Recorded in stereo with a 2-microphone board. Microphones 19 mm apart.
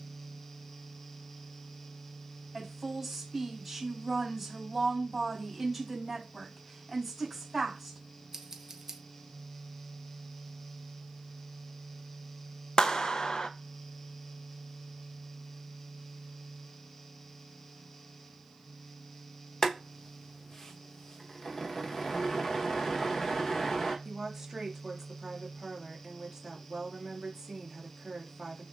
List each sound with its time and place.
2.5 s a woman speaking: centre (ahead or behind), 3.5 m
8.3 s scissors: 25° right (ahead or behind), 0.7 m
12.8 s a clap: 45° left (ahead or behind), 0.5 m
19.6 s boiling: 30° left (ahead or behind), 1.0 m
24.1 s a woman speaking: 15° right (ahead or behind), 1.3 m